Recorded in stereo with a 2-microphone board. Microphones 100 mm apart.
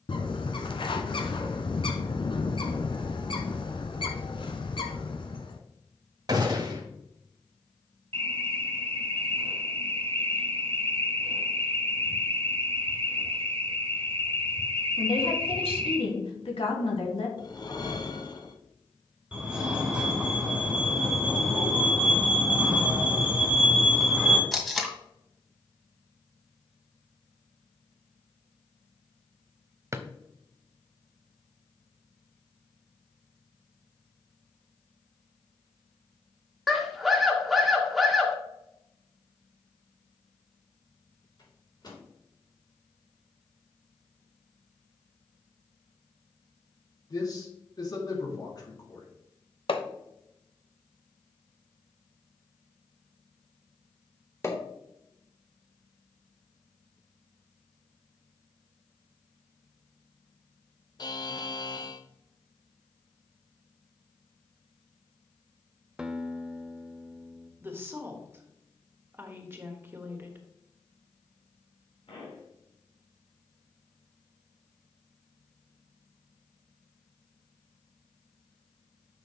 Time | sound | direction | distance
0.1 | a bird | 55° left (ahead or behind) | 1.0 m
6.3 | a gunshot | 45° right (ahead or behind) | 1.9 m
8.1 | an alarm | 75° right (ahead or behind) | 3.5 m
15.0 | a woman speaking | 70° left (ahead or behind) | 2.5 m
17.4 | a whoosh | 45° left (ahead or behind) | 1.1 m
19.3 | a fire alarm | 10° right (ahead or behind) | 2.5 m
24.5 | tape being pulled | centre (ahead or behind) | 1.6 m
29.9 | a drawer | 30° right (ahead or behind) | 0.7 m
36.7 | a scream | centre (ahead or behind) | 1.7 m
41.4 | a microwave | 45° left (ahead or behind) | 4 m
47.1 | a man speaking | 45° left (ahead or behind) | 3.5 m
49.7 | hammering | 65° left (ahead or behind) | 0.9 m
54.4 | a pop | 30° left (ahead or behind) | 1.4 m
61.0 | a buzzer | 45° left (ahead or behind) | 0.7 m
66.0 | a guitar | 10° right (ahead or behind) | 0.7 m
67.6 | a woman speaking | 25° right (ahead or behind) | 1.3 m
72.1 | a pop | 75° left (ahead or behind) | 4.5 m